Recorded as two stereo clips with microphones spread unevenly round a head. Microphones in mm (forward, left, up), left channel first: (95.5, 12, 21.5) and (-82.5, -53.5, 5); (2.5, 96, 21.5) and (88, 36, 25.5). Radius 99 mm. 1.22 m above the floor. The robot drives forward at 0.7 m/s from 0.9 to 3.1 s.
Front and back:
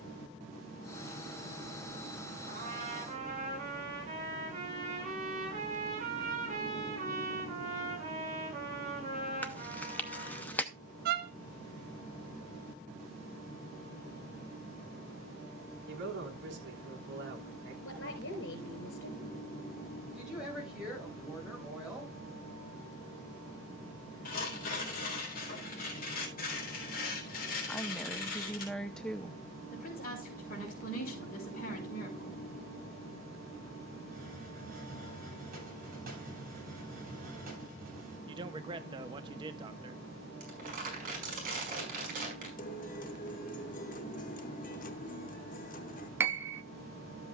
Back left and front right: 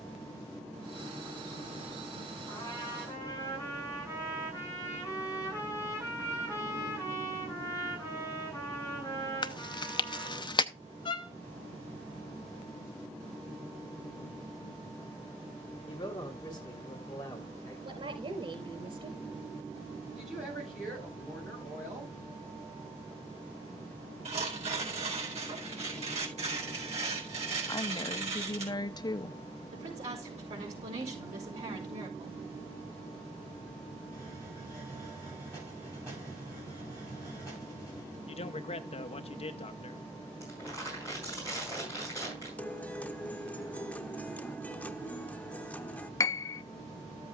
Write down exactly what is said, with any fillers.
He rode on briskly through a cloud. What might your name be, mister? Did you ever hear of Warner Oil? I know. Did you know too? The prince asked for an explanation of this apparent miracle. You don't regret, though, what you did, Doctor.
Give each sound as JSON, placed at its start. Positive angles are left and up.
{"t": 2.5, "sound": "a trumpet", "azimuth_deg": -105, "distance_m": 9.0}
{"t": 9.4, "sound": "chewing", "azimuth_deg": 105, "distance_m": 0.8}
{"t": 11.1, "sound": "a violin", "azimuth_deg": -175, "distance_m": 0.6}
{"t": 15.9, "sound": "a man speaking", "azimuth_deg": -135, "distance_m": 3.5}
{"t": 17.9, "sound": "a woman speaking", "azimuth_deg": 0, "distance_m": 4.5}
{"t": 20.1, "sound": "a woman speaking", "azimuth_deg": -75, "distance_m": 7.0}
{"t": 24.2, "sound": "tearing paper", "azimuth_deg": -25, "distance_m": 4.0}
{"t": 27.7, "sound": "a woman speaking", "azimuth_deg": 110, "distance_m": 0.7}
{"t": 29.7, "sound": "a woman speaking", "azimuth_deg": -25, "distance_m": 4.5}
{"t": 34.1, "sound": "a hiss", "azimuth_deg": -115, "distance_m": 9.0}
{"t": 38.3, "sound": "a man speaking", "azimuth_deg": 140, "distance_m": 0.9}
{"t": 40.4, "sound": "crumpling", "azimuth_deg": -110, "distance_m": 5.5}
{"t": 42.6, "sound": "a guitar", "azimuth_deg": 70, "distance_m": 1.0}
{"t": 46.2, "sound": "a piano", "azimuth_deg": 125, "distance_m": 0.6}